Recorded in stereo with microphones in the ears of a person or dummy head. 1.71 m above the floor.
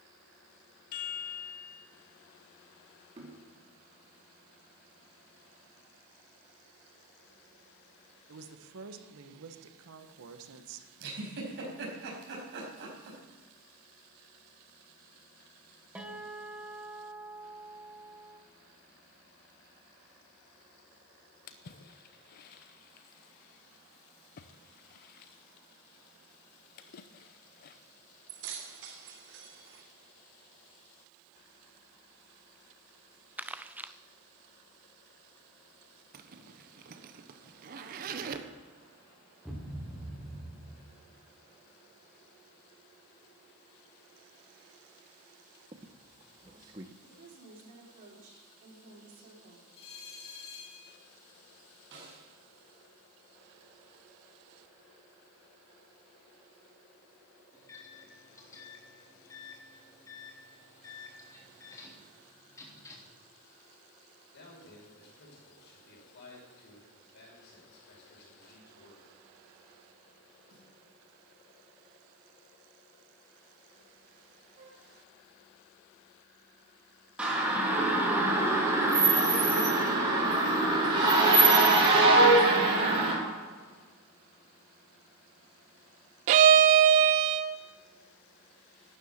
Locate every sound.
0.9 s a chime: 50° left (ahead or behind), 1.3 m
3.2 s knocking: 30° right (ahead or behind), 3.5 m
8.3 s a woman speaking: 70° right (ahead or behind), 1.6 m
11.0 s a giggle: 60° right (ahead or behind), 4.5 m
15.9 s a guitar: 5° right (ahead or behind), 2.5 m
21.5 s a splash: 40° left (ahead or behind), 0.7 m
28.3 s keys jangling: 60° right (ahead or behind), 2.5 m
33.4 s crumpling: 5° right (ahead or behind), 0.5 m
36.1 s a zipper: 50° right (ahead or behind), 1.3 m
39.5 s a thud: centre (ahead or behind), 1.9 m
45.7 s a squeak: 15° right (ahead or behind), 0.8 m
47.0 s a woman speaking: 45° right (ahead or behind), 4 m
49.8 s a bell: 35° left (ahead or behind), 2.5 m
51.9 s a snare drum: 60° right (ahead or behind), 5 m
57.5 s a microwave: 20° left (ahead or behind), 3 m
64.3 s a man speaking: 65° left (ahead or behind), 6 m
70.5 s a snare drum: 75° left (ahead or behind), 5.5 m
74.6 s a flute: 30° right (ahead or behind), 1.6 m
77.2 s a siren: 5° right (ahead or behind), 4.5 m; by 83.1 s 35° right (ahead or behind), 7.5 m
82.1 s a flute: 60° left (ahead or behind), 4.5 m
86.3 s a violin: 35° right (ahead or behind), 0.5 m